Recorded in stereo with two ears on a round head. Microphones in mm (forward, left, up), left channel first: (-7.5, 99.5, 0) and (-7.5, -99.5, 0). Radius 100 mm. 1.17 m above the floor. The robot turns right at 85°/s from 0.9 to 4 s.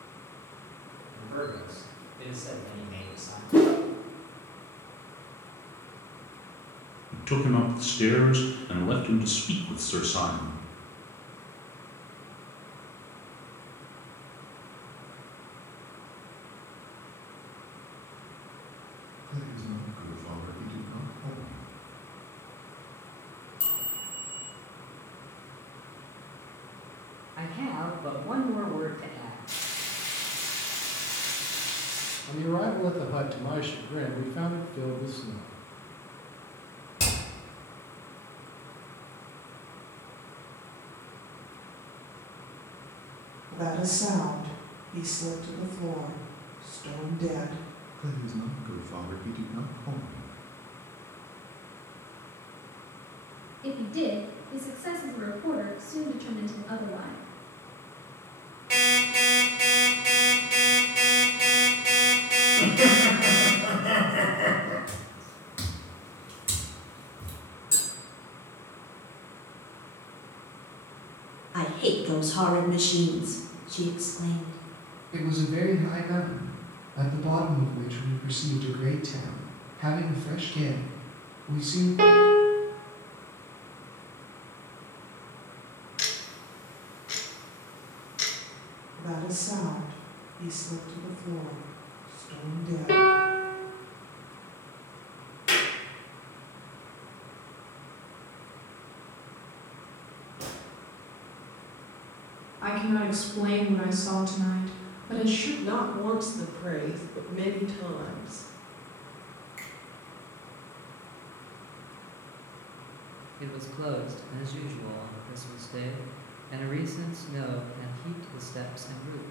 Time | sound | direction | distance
1.1 | a man speaking | 110° right | 1.2 m
3.5 | a whoosh | 10° left (ahead or behind) | 0.6 m
7.1 | a man speaking | 30° left (ahead or behind) | 0.5 m
19.3 | a man speaking | 35° right (ahead or behind) | 1.5 m
23.6 | a chime | 40° left (ahead or behind) | 1.3 m
27.4 | a man speaking | 15° right (ahead or behind) | 0.6 m
29.5 | frying | 15° left (ahead or behind) | 0.7 m
32.3 | a man speaking | 25° left (ahead or behind) | 0.6 m
37.0 | hammering | 45° left (ahead or behind) | 1.9 m
43.5 | a woman speaking | 15° right (ahead or behind) | 1.6 m
48.0 | a man speaking | 15° right (ahead or behind) | 0.6 m
53.6 | a woman speaking | 10° left (ahead or behind) | 1.5 m
58.7 | an alarm clock | 5° right (ahead or behind) | 1.7 m
62.6 | laughter | 40° left (ahead or behind) | 1.4 m
64.9 | footsteps | 25° left (ahead or behind) | 1.3 m
67.7 | tapping | 10° left (ahead or behind) | 1.9 m
71.5 | a woman speaking | 75° left (ahead or behind) | 0.9 m
75.1 | a man speaking | 25° right (ahead or behind) | 1.6 m
82.0 | a piano | 40° right (ahead or behind) | 0.7 m
86.0 | ticking | 60° left (ahead or behind) | 0.6 m
89.0 | a woman speaking | 10° right (ahead or behind) | 1.5 m
92.9 | a piano | 45° left (ahead or behind) | 1.2 m
95.5 | a clap | 55° left (ahead or behind) | 1.4 m
100.4 | a gunshot | 35° right (ahead or behind) | 0.8 m
102.6 | a woman speaking | 10° left (ahead or behind) | 1.6 m
105.6 | a woman speaking | 5° right (ahead or behind) | 1.9 m
109.6 | a finger snap | 10° left (ahead or behind) | 1.0 m
113.4 | a man speaking | 50° right (ahead or behind) | 0.6 m